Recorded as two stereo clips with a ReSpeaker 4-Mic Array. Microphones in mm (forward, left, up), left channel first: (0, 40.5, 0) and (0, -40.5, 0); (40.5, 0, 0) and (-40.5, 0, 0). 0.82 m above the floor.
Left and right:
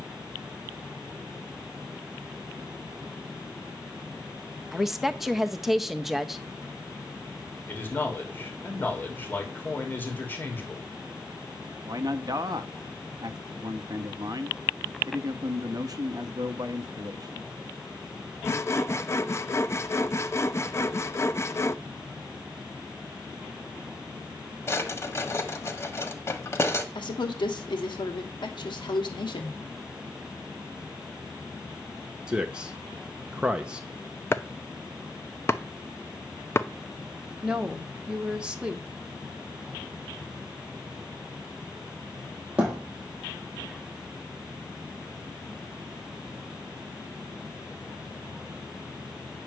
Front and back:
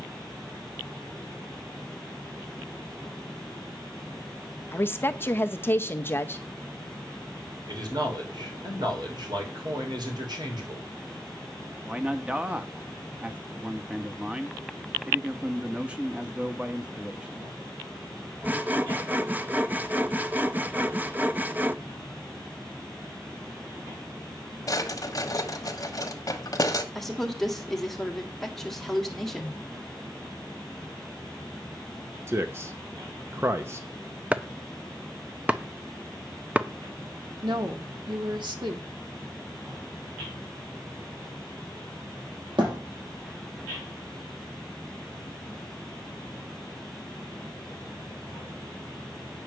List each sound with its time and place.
4.7 s a woman speaking: 5° right, 0.7 m
7.7 s a man speaking: 155° left, 3 m
11.8 s a man speaking: 105° right, 1.0 m
18.4 s sawing: 120° left, 0.5 m
24.7 s a drawer: 35° left, 1.1 m
26.9 s a woman speaking: 85° left, 1.6 m
32.3 s a man speaking: 160° right, 0.7 m
34.3 s chopping: 120° left, 0.6 m
37.4 s a woman speaking: 165° right, 1.6 m
42.6 s a thud: 165° right, 6.5 m